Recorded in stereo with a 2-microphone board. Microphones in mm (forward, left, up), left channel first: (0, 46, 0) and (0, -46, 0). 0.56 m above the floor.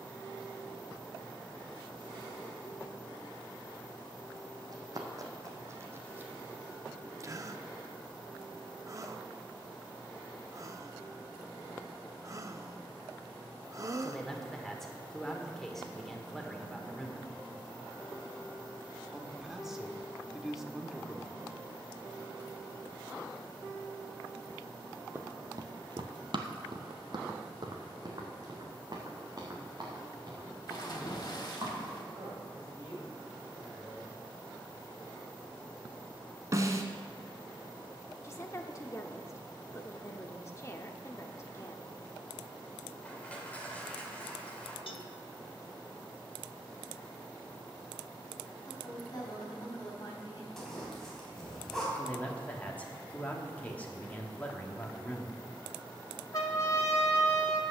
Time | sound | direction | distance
4.7 | running footsteps | 45° right (ahead or behind) | 1.8 m
7.2 | a gasp | 35° right (ahead or behind) | 0.5 m
14.0 | a man speaking | 5° left (ahead or behind) | 1.6 m
19.1 | a man speaking | 5° right (ahead or behind) | 1.1 m
25.1 | running footsteps | 25° right (ahead or behind) | 0.9 m
30.7 | a splash | 45° left (ahead or behind) | 1.6 m
32.1 | a man speaking | 40° right (ahead or behind) | 2.0 m
36.5 | a snare drum | 40° right (ahead or behind) | 1.1 m
38.2 | a woman speaking | 30° left (ahead or behind) | 0.9 m
43.0 | crushing | 15° left (ahead or behind) | 2 m
44.9 | a cowbell | 70° left (ahead or behind) | 0.7 m
48.6 | a woman speaking | 45° left (ahead or behind) | 4 m
50.6 | a zipper | 5° left (ahead or behind) | 3.5 m
51.9 | a man speaking | 15° left (ahead or behind) | 1.1 m
56.3 | a trumpet | 40° left (ahead or behind) | 2.0 m